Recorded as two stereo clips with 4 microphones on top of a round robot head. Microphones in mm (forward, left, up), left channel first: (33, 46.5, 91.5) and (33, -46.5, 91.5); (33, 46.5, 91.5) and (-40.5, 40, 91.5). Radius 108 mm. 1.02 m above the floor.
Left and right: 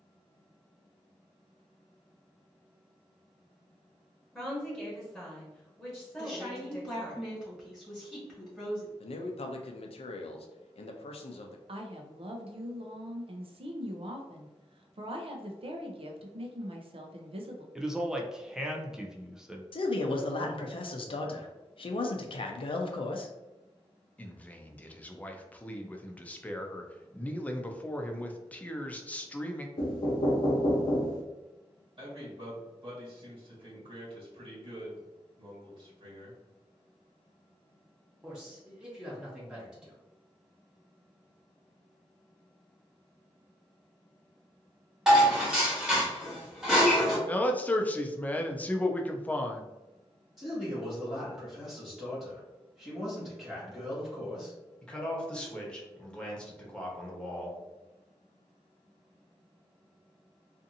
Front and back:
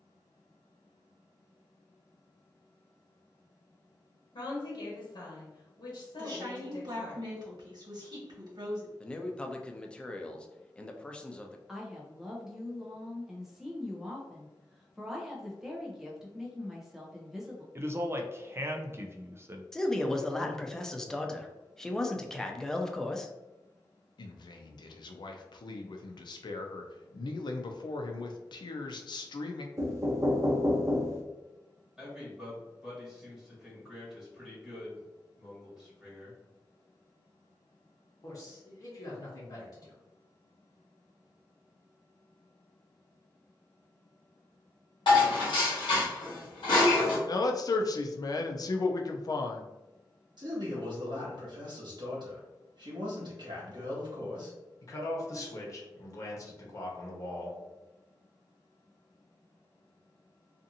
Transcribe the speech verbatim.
Phronsie gave a sigh, which The settled into shiny Dick's black heart. mantelpiece was heaped with roses. The new Republican materials in the persons of the I have loved you long and seen you often, for I have the fairy gift of making myself invisible. It is all I can give you, said Sylvia was the Latin professor's daughter. She wasn't a cat girl, of course. In vain did his wife plead with him to spare her, kneeling before him with tears streaming. Everybody seems to think Grant is pretty good, mumbled Springer. Of course, if you have nothing better to do. Now let's search these men and see what we can find. Sylvia was the Latin professor's daughter. She wasn't a cat girl, of course. He cut off the switch and glanced at the clock on the wall.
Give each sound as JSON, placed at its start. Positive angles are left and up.
{"t": 4.3, "sound": "a woman speaking", "azimuth_deg": 5, "distance_m": 1.1}
{"t": 6.2, "sound": "a woman speaking", "azimuth_deg": -175, "distance_m": 1.5}
{"t": 9.0, "sound": "a man speaking", "azimuth_deg": 85, "distance_m": 0.5}
{"t": 11.7, "sound": "a woman speaking", "azimuth_deg": -90, "distance_m": 0.6}
{"t": 17.8, "sound": "a man speaking", "azimuth_deg": -170, "distance_m": 0.5}
{"t": 19.7, "sound": "a man speaking", "azimuth_deg": 90, "distance_m": 0.6}
{"t": 24.2, "sound": "a man speaking", "azimuth_deg": 15, "distance_m": 0.5}
{"t": 29.8, "sound": "knocking", "azimuth_deg": 135, "distance_m": 0.6}
{"t": 32.0, "sound": "a man speaking", "azimuth_deg": -90, "distance_m": 1.6}
{"t": 38.2, "sound": "a man speaking", "azimuth_deg": -10, "distance_m": 1.0}
{"t": 45.1, "sound": "dishes clattering", "azimuth_deg": -5, "distance_m": 1.1}
{"t": 47.3, "sound": "a man speaking", "azimuth_deg": 20, "distance_m": 0.5}
{"t": 50.4, "sound": "a man speaking", "azimuth_deg": -175, "distance_m": 1.4}
{"t": 54.8, "sound": "a man speaking", "azimuth_deg": 15, "distance_m": 1.1}